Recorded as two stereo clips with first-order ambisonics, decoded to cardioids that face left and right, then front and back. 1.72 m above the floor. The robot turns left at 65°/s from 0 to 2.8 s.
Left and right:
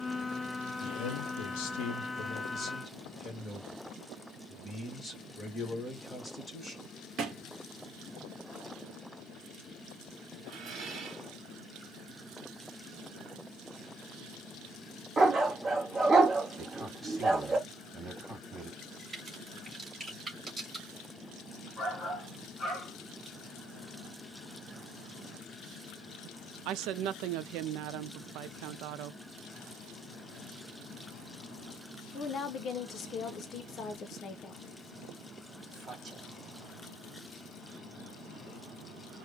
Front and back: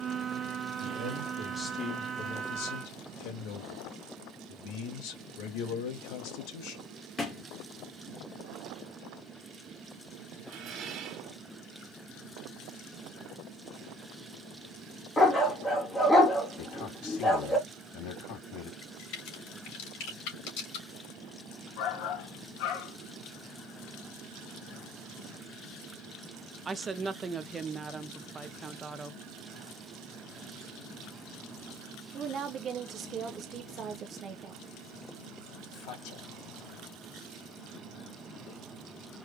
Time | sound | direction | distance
0.8 | a man speaking | 140° left | 1.9 m
7.2 | a thud | 65° right | 1.2 m
10.5 | dishes clattering | 140° right | 1.8 m
15.2 | a dog barking | 60° right | 1.1 m
16.6 | a man speaking | 10° right | 3 m
18.8 | a crack | 10° right | 3 m
21.8 | a shout | 15° left | 2.5 m
26.6 | a woman speaking | 110° right | 0.5 m
32.1 | a woman speaking | 135° left | 0.8 m
35.7 | a man speaking | 15° right | 2.5 m